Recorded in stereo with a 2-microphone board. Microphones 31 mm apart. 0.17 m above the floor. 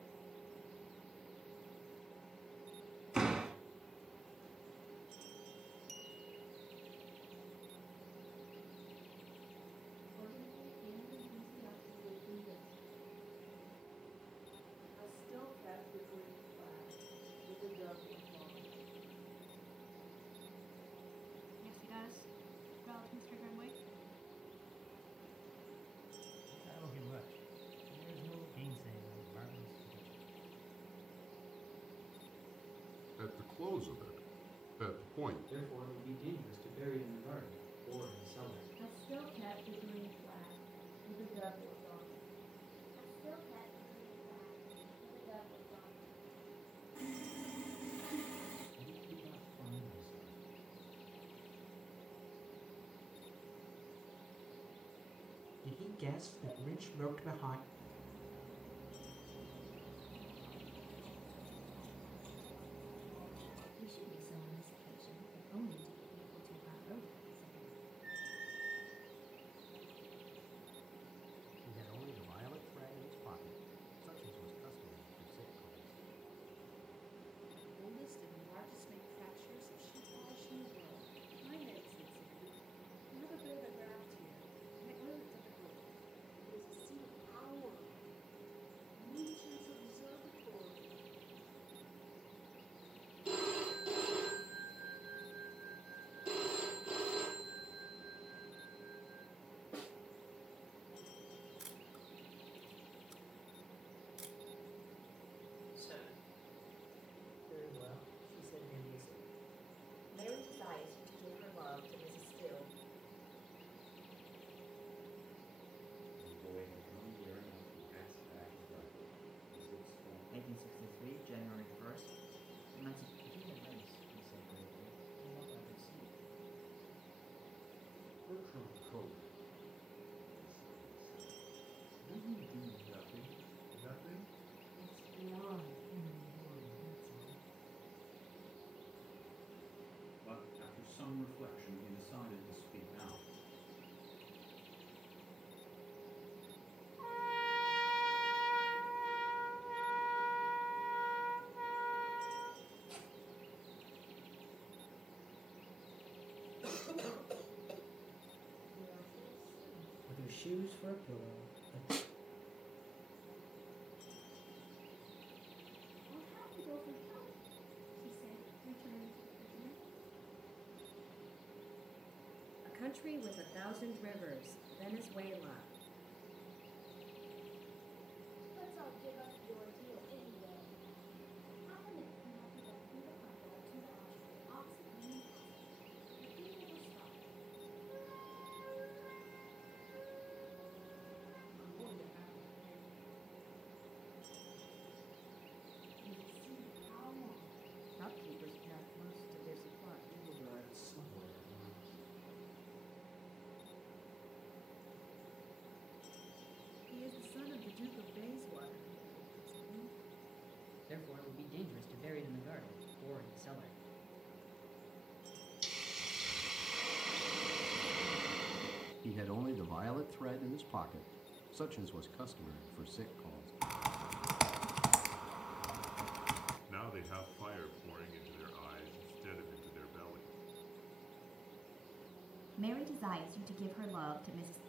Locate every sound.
3.1 s a door slam: 15° right (ahead or behind), 1.4 m
5.9 s a clink: centre (ahead or behind), 0.8 m
10.2 s a woman speaking: 40° left (ahead or behind), 5 m
15.0 s a woman speaking: 10° right (ahead or behind), 8 m
21.6 s a woman speaking: 40° right (ahead or behind), 1.4 m
26.5 s a man speaking: 5° right (ahead or behind), 1.6 m
33.2 s a man speaking: 25° right (ahead or behind), 1.4 m
35.5 s a man speaking: 20° right (ahead or behind), 7.5 m
38.8 s a woman speaking: 65° left (ahead or behind), 3.5 m
43.0 s a woman speaking: 15° right (ahead or behind), 7.5 m
47.0 s sawing: 65° left (ahead or behind), 3 m
48.8 s a man speaking: 45° right (ahead or behind), 6.5 m
55.6 s a woman speaking: 15° left (ahead or behind), 1.6 m
57.7 s cutlery clinking: 25° left (ahead or behind), 5.5 m
63.8 s a woman speaking: 30° left (ahead or behind), 4 m
68.0 s a squeak: 35° right (ahead or behind), 0.6 m
71.7 s a man speaking: 20° right (ahead or behind), 1.0 m
77.5 s a woman speaking: 10° right (ahead or behind), 3.5 m
81.4 s a woman speaking: 20° right (ahead or behind), 3 m
86.5 s a woman speaking: 80° left, 8.5 m
93.2 s a phone ringing: 15° right (ahead or behind), 4.5 m
99.7 s a snare drum: 85° left, 8.5 m
101.6 s a camera shutter: 10° right (ahead or behind), 1.6 m
105.8 s a man speaking: 80° left, 7.5 m
107.5 s a man speaking: 80° left, 9 m
110.1 s a woman speaking: 80° left, 9 m
116.2 s a man speaking: 40° right (ahead or behind), 8.5 m
120.3 s a man speaking: 50° left (ahead or behind), 1.8 m
123.2 s a man speaking: 50° left (ahead or behind), 5.5 m
128.3 s a man speaking: 45° right (ahead or behind), 7.5 m
134.8 s a woman speaking: 35° right (ahead or behind), 9 m
140.2 s a man speaking: 60° left (ahead or behind), 3.5 m
147.0 s a trumpet: 20° left (ahead or behind), 1.6 m
152.9 s tearing paper: 20° right (ahead or behind), 4 m
156.6 s a cough: 40° left (ahead or behind), 3.5 m
158.7 s a woman speaking: 30° right (ahead or behind), 4.5 m
160.1 s a man speaking: 65° left (ahead or behind), 3 m
161.9 s a snare drum: 15° left (ahead or behind), 1.2 m
166.1 s a woman speaking: 5° right (ahead or behind), 4.5 m
172.6 s a woman speaking: 5° right (ahead or behind), 3 m
178.6 s a woman speaking: 60° left (ahead or behind), 6 m
181.7 s a woman speaking: 20° left (ahead or behind), 7 m
187.9 s a flute: 5° left (ahead or behind), 6.5 m
191.5 s a woman speaking: 5° left (ahead or behind), 4 m
196.0 s a woman speaking: 50° left (ahead or behind), 6.5 m
198.0 s a woman speaking: 20° left (ahead or behind), 1.4 m
200.1 s a man speaking: 75° left (ahead or behind), 7 m
206.9 s a woman speaking: 5° left (ahead or behind), 2.5 m
210.9 s a man speaking: 25° left (ahead or behind), 2.5 m
215.6 s a hiss: 15° right (ahead or behind), 0.6 m
219.0 s a man speaking: 5° left (ahead or behind), 1.0 m
223.6 s typing on a keyboard: 10° right (ahead or behind), 0.6 m
226.7 s a man speaking: 20° right (ahead or behind), 1.5 m
232.6 s a woman speaking: 45° right (ahead or behind), 1.4 m